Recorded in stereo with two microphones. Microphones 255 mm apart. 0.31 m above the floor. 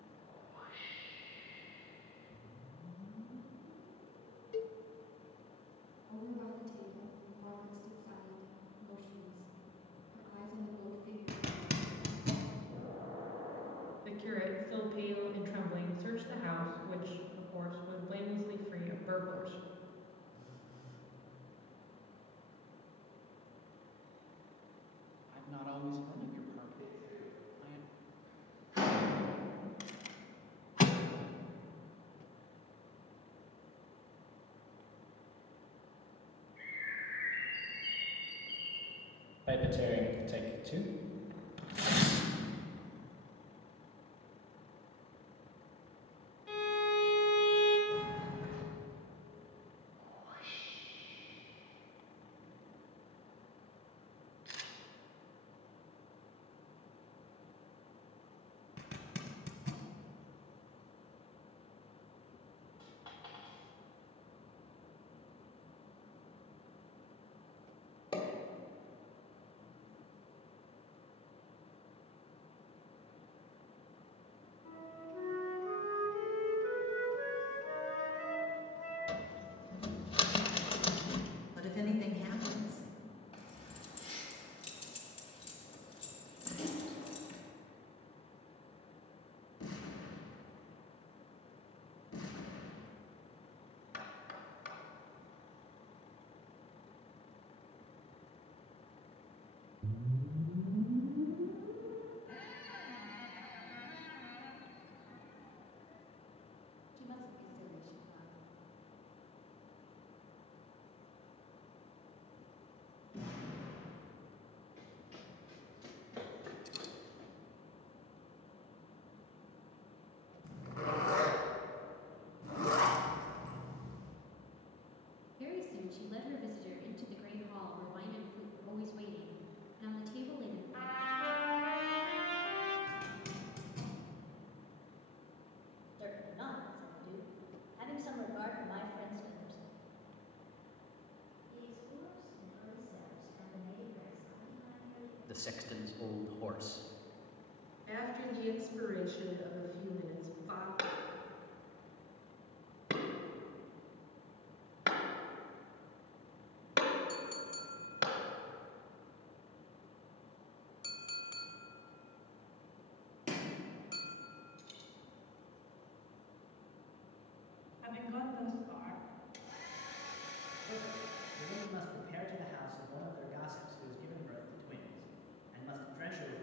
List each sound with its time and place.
0.2 s a whoosh: 10° left (ahead or behind), 2 m
2.3 s a whoosh: 40° left (ahead or behind), 3.5 m
4.5 s a cowbell: 70° left (ahead or behind), 0.5 m
6.1 s a woman speaking: 40° left (ahead or behind), 3 m
11.3 s a zipper: 40° right (ahead or behind), 0.8 m
12.7 s an explosion: 20° right (ahead or behind), 1.1 m
14.1 s a woman speaking: 35° right (ahead or behind), 1.9 m
20.3 s a phone buzzing: 35° right (ahead or behind), 1.9 m
25.3 s a woman speaking: 25° right (ahead or behind), 1.3 m
26.8 s a door slam: 15° right (ahead or behind), 3 m
29.8 s a rattle: 30° left (ahead or behind), 0.6 m
36.6 s a bird: 45° left (ahead or behind), 3 m
39.5 s tearing paper: 40° right (ahead or behind), 1.3 m
46.5 s a violin: centre (ahead or behind), 1.7 m
47.9 s a sliding door: 35° left (ahead or behind), 3 m
50.0 s a whoosh: 35° right (ahead or behind), 2 m
54.5 s a camera shutter: 65° right (ahead or behind), 1.1 m
58.8 s a zipper: 65° right (ahead or behind), 1.0 m
62.8 s a dropped coin: 15° right (ahead or behind), 2.5 m
68.1 s a pop: 20° left (ahead or behind), 1.6 m
74.7 s a flute: 30° left (ahead or behind), 2.5 m
79.1 s a cupboard door: 25° left (ahead or behind), 0.6 m
81.5 s a woman speaking: centre (ahead or behind), 3 m
83.3 s keys jangling: 25° left (ahead or behind), 1.4 m
89.6 s an explosion: 70° left (ahead or behind), 0.9 m
93.9 s knocking: 40° left (ahead or behind), 1.6 m
99.8 s a whoosh: 70° right (ahead or behind), 0.6 m
102.3 s a squeak: 5° left (ahead or behind), 1.1 m
107.0 s a woman speaking: 25° left (ahead or behind), 2 m
113.1 s an explosion: 5° left (ahead or behind), 3.5 m
114.8 s running footsteps: 35° right (ahead or behind), 3 m; by 117.3 s centre (ahead or behind), 4 m
116.7 s a dropped coin: 75° left (ahead or behind), 0.7 m
120.4 s a zipper: 60° right (ahead or behind), 1.8 m
125.4 s a woman speaking: 5° right (ahead or behind), 3 m
130.7 s a trumpet: 25° left (ahead or behind), 3 m
132.9 s a zipper: 40° right (ahead or behind), 2 m
136.0 s a woman speaking: 20° right (ahead or behind), 1.9 m
141.5 s a woman speaking: 55° right (ahead or behind), 2.5 m
145.3 s a man speaking: 10° left (ahead or behind), 0.9 m
147.9 s a woman speaking: 50° right (ahead or behind), 2 m
150.8 s a clap: 50° right (ahead or behind), 1.1 m
157.1 s a clink: 20° left (ahead or behind), 0.9 m
163.3 s chopping: 35° right (ahead or behind), 3.5 m
164.6 s a dropped coin: 45° right (ahead or behind), 1.8 m
167.8 s a woman speaking: 50° right (ahead or behind), 2 m
169.3 s a hair dryer: 45° left (ahead or behind), 0.6 m
170.7 s a man speaking: 45° right (ahead or behind), 2.0 m